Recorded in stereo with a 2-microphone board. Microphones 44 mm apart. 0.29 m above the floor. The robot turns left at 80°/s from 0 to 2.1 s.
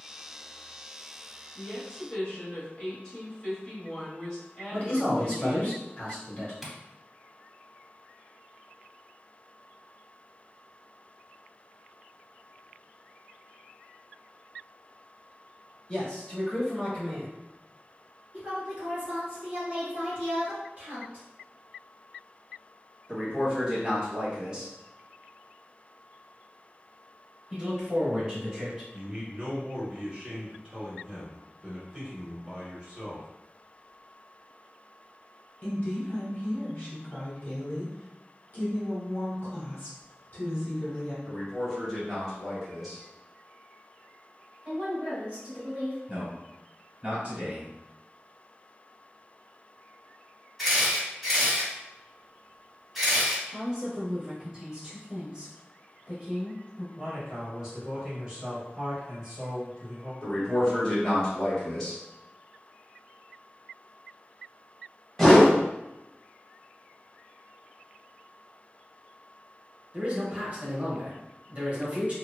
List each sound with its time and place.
1.6 s a woman speaking: 10° right (ahead or behind), 1.0 m; by 5.7 s 10° left (ahead or behind), 1.0 m
4.7 s a man speaking: 35° left (ahead or behind), 1.6 m
6.6 s tapping: centre (ahead or behind), 0.5 m
15.9 s a man speaking: 30° left (ahead or behind), 1.1 m
18.3 s a woman speaking: 25° right (ahead or behind), 1.3 m
23.1 s a man speaking: 20° right (ahead or behind), 1.3 m
27.5 s a man speaking: 15° right (ahead or behind), 1.4 m
28.9 s a man speaking: 20° right (ahead or behind), 0.9 m
35.6 s a woman speaking: 45° left (ahead or behind), 1.5 m
41.2 s a man speaking: 5° left (ahead or behind), 1.6 m
44.6 s a woman speaking: 35° right (ahead or behind), 1.5 m
46.1 s a man speaking: 35° right (ahead or behind), 1.6 m
50.6 s a camera shutter: 5° right (ahead or behind), 1.5 m
53.5 s a woman speaking: 20° right (ahead or behind), 0.9 m
57.0 s a man speaking: 15° right (ahead or behind), 1.0 m
60.2 s a man speaking: 5° left (ahead or behind), 1.2 m
65.2 s a whoosh: 10° left (ahead or behind), 1.0 m
69.9 s a man speaking: 35° right (ahead or behind), 1.0 m